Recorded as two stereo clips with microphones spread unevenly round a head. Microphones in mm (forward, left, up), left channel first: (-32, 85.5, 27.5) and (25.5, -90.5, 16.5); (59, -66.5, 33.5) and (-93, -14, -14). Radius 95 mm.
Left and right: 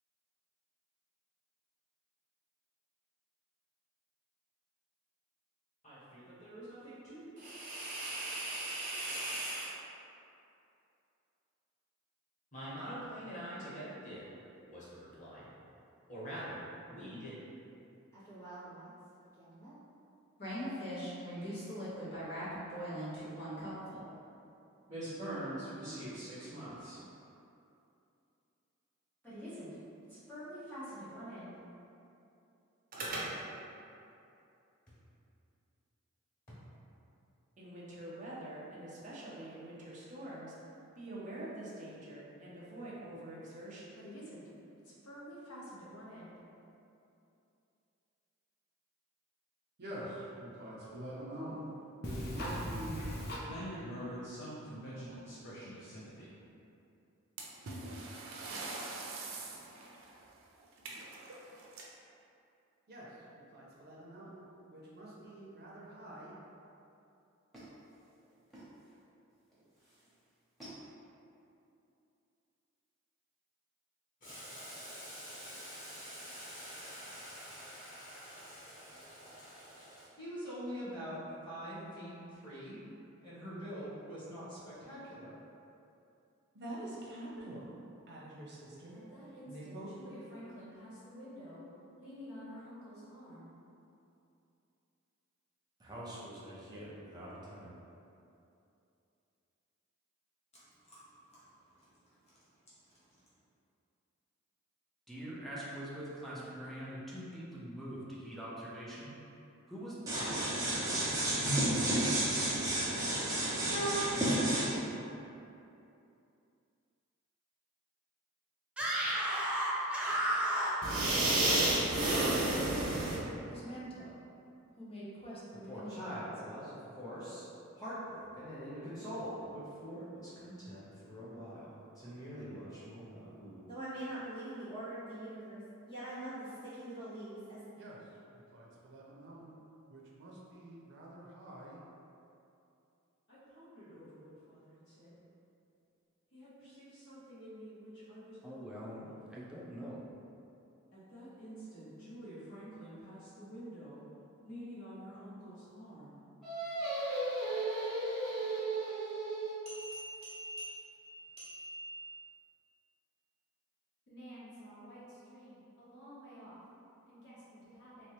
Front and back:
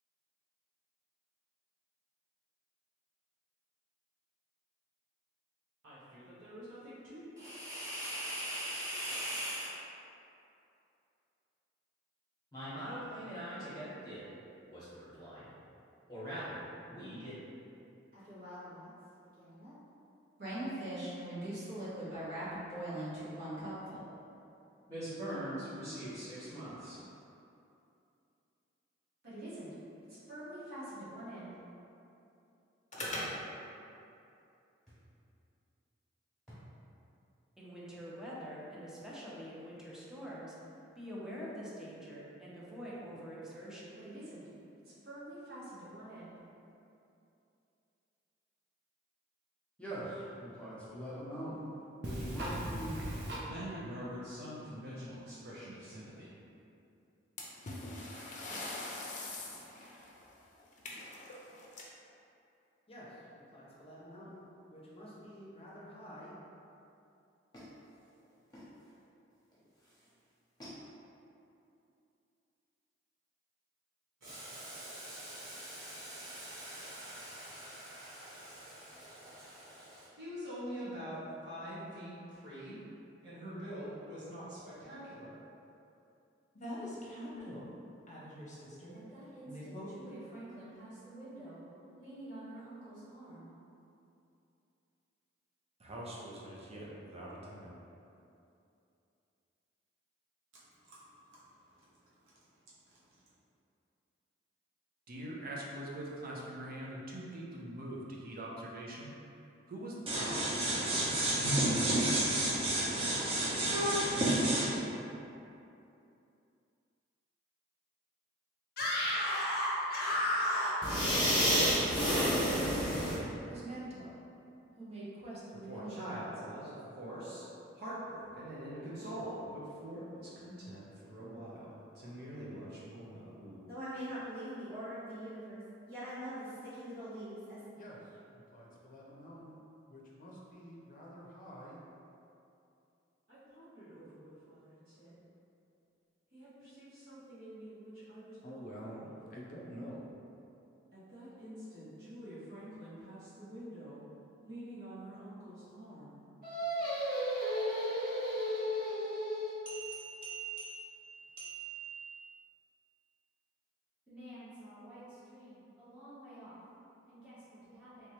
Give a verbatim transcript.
I fear that there is nothing to it. My monoplane and I together did, was the reply. Or rather, we didn't. After a while he wants, getting up. Drain the fish and reduce the liquid by rapid boiling to one cupful. Miss Burns received six months. But it isn't. It's firmly fastened at one end. In winter weather, and especially in winter storms, be aware of this danger and avoid overexertion. But it isn't. It's firmly fastened at one end. Yes, replied Celeb Mountain. Then murmured some conventional expression of sympathy. Yes, replied Celeb Mountain, which must be rather high. Only about five feet three, and her build was not spectacular. That is capital, added her sister. At that instant, Julia Franklin passed the window, leaning on her uncle's arm. The house was not yet without a tenant. Dear, asked Elizabeth, clasping her hand and too deeply moved to heed observation. Who was the... It was Manto, who made quest for the poor child was, of course, heartbroken and inconsolable. But Ford was content for a while to merely watch Mona move. Though I may not believe in the order of the universe, yet I love the sticky little leaves as... Yes, replied Spaletta Mountain, which must be rather high. I pondered over what Father had said. He had perceived something in me which I was not... Oh, well, I don't know. At that instant, Julia Franklin passed the window, leaning on her uncle's arm. The man saw a white stream a long way off and guessed what had happened.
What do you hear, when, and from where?
5.8 s a woman speaking: 160° left, 1.0 m
7.4 s a hiss: 125° right, 1.6 m
12.5 s a man speaking: 55° left, 1.1 m
18.1 s a woman speaking: 175° right, 1.9 m
20.4 s a woman speaking: 145° left, 1.8 m
24.9 s a woman speaking: 145° right, 1.3 m
29.2 s a woman speaking: 170° right, 1.8 m
32.9 s an alarm: 70° right, 0.7 m
34.9 s a thud: 65° left, 1.3 m
37.6 s a woman speaking: 120° right, 0.8 m
44.0 s a woman speaking: 120° left, 0.9 m
49.8 s a man speaking: 105° right, 0.9 m
52.0 s ticking: 120° left, 0.5 m
53.5 s a man speaking: 135° left, 0.6 m
57.4 s a splash: 50° right, 0.5 m
62.9 s a man speaking: 80° right, 0.9 m
67.5 s a squeak: 20° left, 0.8 m
74.2 s boiling: 150° left, 1.5 m
80.2 s a woman speaking: 175° left, 1.5 m
86.5 s a woman speaking: 70° right, 0.9 m
88.9 s a woman speaking: 120° left, 1.7 m
95.8 s a man speaking: 145° right, 0.7 m
100.5 s chewing: 160° left, 0.8 m
105.1 s a man speaking: 165° right, 0.7 m
110.1 s scissors: 140° right, 0.8 m
113.7 s a flute: 165° left, 1.4 m
118.8 s a scream: 5° left, 0.8 m
120.8 s breathing: 80° right, 1.3 m
123.5 s a woman speaking: 165° left, 0.8 m
125.5 s a man speaking: straight behind, 0.7 m
129.5 s a man speaking: straight behind, 1.0 m
133.7 s a woman speaking: 170° left, 1.8 m
137.8 s a man speaking: 65° right, 0.7 m
143.3 s a woman speaking: 140° left, 1.7 m
148.4 s a man speaking: 5° left, 0.5 m
150.9 s a woman speaking: 155° left, 1.9 m
156.4 s singing: 165° right, 1.9 m
159.7 s a bell: 130° right, 1.3 m
164.1 s a woman speaking: 85° left, 1.2 m